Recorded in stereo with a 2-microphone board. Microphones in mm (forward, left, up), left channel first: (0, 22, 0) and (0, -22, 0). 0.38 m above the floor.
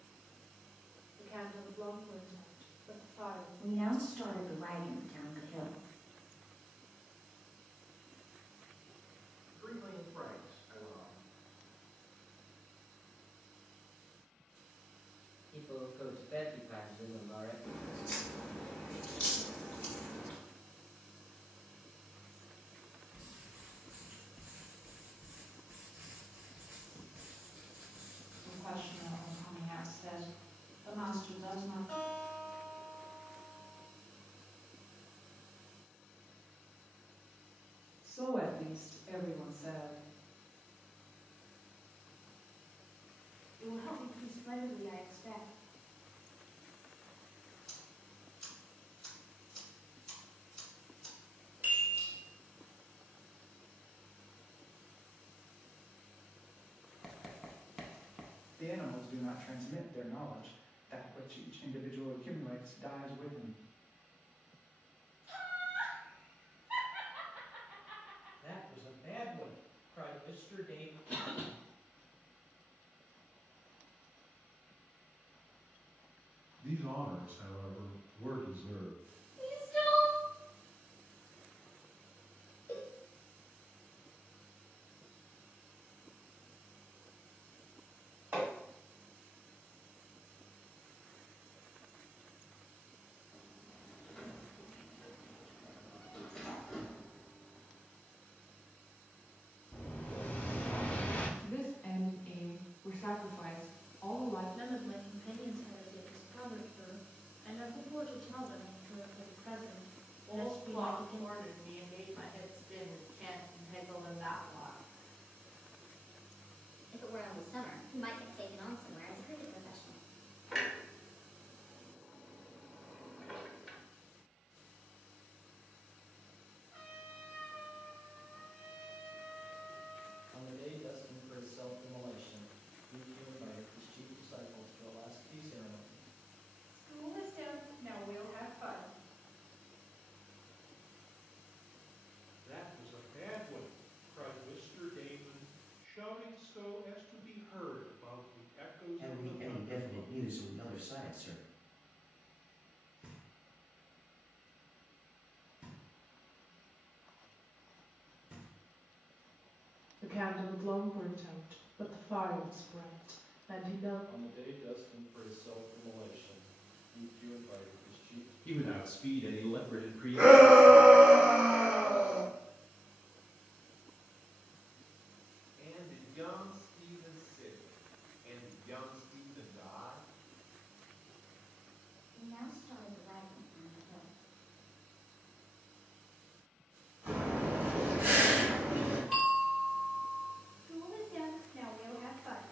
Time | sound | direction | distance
1.2 | a woman speaking | 35° right (ahead or behind) | 0.9 m
3.6 | a woman speaking | 20° left (ahead or behind) | 1.5 m
9.6 | a man speaking | 30° right (ahead or behind) | 1.2 m
15.5 | a man speaking | 20° left (ahead or behind) | 1.3 m
17.6 | a crack | 30° left (ahead or behind) | 0.9 m
23.1 | writing | 30° right (ahead or behind) | 0.6 m
28.4 | a woman speaking | 50° right (ahead or behind) | 1.7 m
31.9 | a guitar | 35° left (ahead or behind) | 1.1 m
38.1 | a woman speaking | 5° right (ahead or behind) | 1.5 m
43.6 | a woman speaking | 35° left (ahead or behind) | 0.9 m
47.7 | ticking | 10° left (ahead or behind) | 1.2 m
51.6 | a chime | 45° right (ahead or behind) | 1.5 m
57.0 | writing | 5° left (ahead or behind) | 0.5 m
58.6 | a man speaking | 20° left (ahead or behind) | 1.3 m
65.3 | laughter | 35° right (ahead or behind) | 1.8 m
68.4 | a man speaking | 35° left (ahead or behind) | 0.9 m
71.1 | a cough | 30° left (ahead or behind) | 1.1 m
76.6 | a man speaking | 35° right (ahead or behind) | 1.8 m
79.4 | crying | 10° left (ahead or behind) | 1.3 m
82.7 | a cowbell | 70° left (ahead or behind) | 0.6 m
88.3 | hammering | 40° right (ahead or behind) | 1.8 m
93.3 | a sliding door | 10° left (ahead or behind) | 0.7 m
99.7 | an explosion | 45° left (ahead or behind) | 0.5 m
101.4 | a woman speaking | 40° left (ahead or behind) | 1.0 m
104.5 | a woman speaking | 15° left (ahead or behind) | 1.0 m
110.3 | a woman speaking | 10° right (ahead or behind) | 0.9 m
116.9 | a woman speaking | 25° left (ahead or behind) | 0.9 m
120.5 | a clunk | 5° left (ahead or behind) | 0.8 m
126.7 | a trumpet | 5° right (ahead or behind) | 1.2 m
130.3 | a man speaking | 15° right (ahead or behind) | 1.6 m
136.8 | a woman speaking | 55° right (ahead or behind) | 1.6 m
142.5 | a man speaking | 5° left (ahead or behind) | 0.8 m
149.0 | a man speaking | 35° right (ahead or behind) | 1.5 m
153.0 | knocking | 25° right (ahead or behind) | 0.6 m
160.0 | a woman speaking | 45° right (ahead or behind) | 1.2 m
164.1 | a man speaking | 25° right (ahead or behind) | 1.2 m
168.4 | a man speaking | 30° left (ahead or behind) | 1.0 m
170.2 | a shout | 20° right (ahead or behind) | 0.8 m
175.6 | a man speaking | 25° right (ahead or behind) | 0.9 m
182.2 | a woman speaking | 25° right (ahead or behind) | 1.2 m
187.1 | breathing | 45° right (ahead or behind) | 0.9 m
189.1 | a bell | centre (ahead or behind) | 1.2 m
190.7 | a woman speaking | 20° right (ahead or behind) | 1.7 m